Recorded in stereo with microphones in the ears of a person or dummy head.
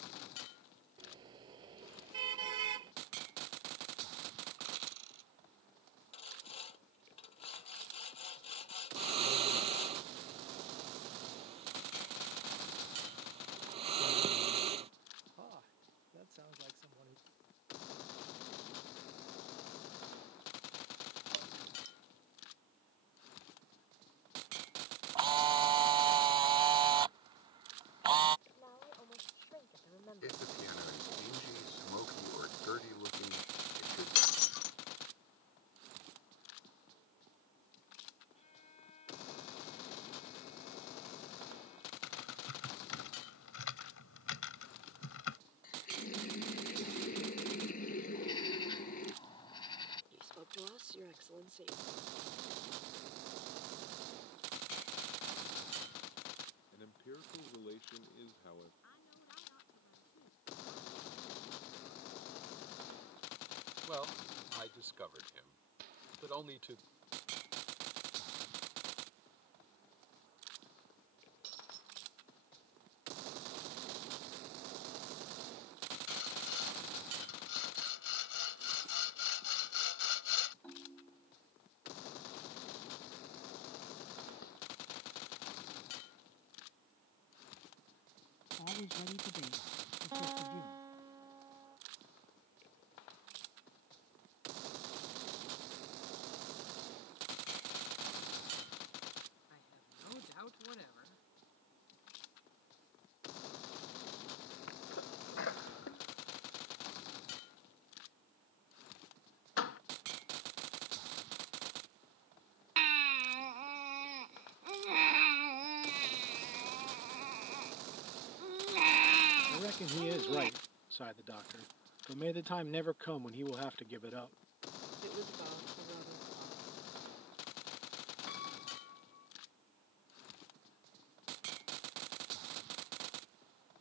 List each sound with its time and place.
1.0 s a car horn: 30° right (ahead or behind)
4.6 s a dropped coin: 60° right (ahead or behind)
6.1 s sawing: 30° left (ahead or behind)
9.0 s snoring: 25° right (ahead or behind)
15.4 s a man speaking: 40° right (ahead or behind)
17.3 s tapping: 70° left (ahead or behind)
21.3 s dripping: 70° right (ahead or behind)
25.1 s a camera shutter: 20° right (ahead or behind)
28.5 s a woman speaking: 25° left (ahead or behind)
30.2 s a man speaking: 80° left
34.1 s breaking glass: 70° left (ahead or behind)
38.4 s a violin: 45° left (ahead or behind)
42.0 s typing on a keyboard: 80° left
45.6 s a running tap: 40° left (ahead or behind)
48.1 s a bird: 20° left (ahead or behind)
50.1 s a woman speaking: 10° right (ahead or behind)
56.7 s a man speaking: 45° left (ahead or behind)
58.8 s a woman speaking: 80° left
63.9 s a man speaking: 5° right (ahead or behind)
65.8 s a gunshot: 55° right (ahead or behind)
71.4 s breaking glass: 70° right (ahead or behind)
76.1 s sawing: 65° left (ahead or behind)
80.6 s a ringtone: 15° left (ahead or behind)
84.4 s a drawer: 45° left (ahead or behind)
88.6 s a man speaking: 30° left (ahead or behind)
90.1 s a guitar: 10° right (ahead or behind)
99.5 s a man speaking: 60° left (ahead or behind)
104.7 s a sneeze: 65° left (ahead or behind)
109.6 s a door slam: 70° left (ahead or behind)
112.8 s a baby crying: 45° right (ahead or behind)
119.5 s a man speaking: 5° left (ahead or behind)
125.0 s a woman speaking: 50° right (ahead or behind)
128.3 s a piano: 50° left (ahead or behind)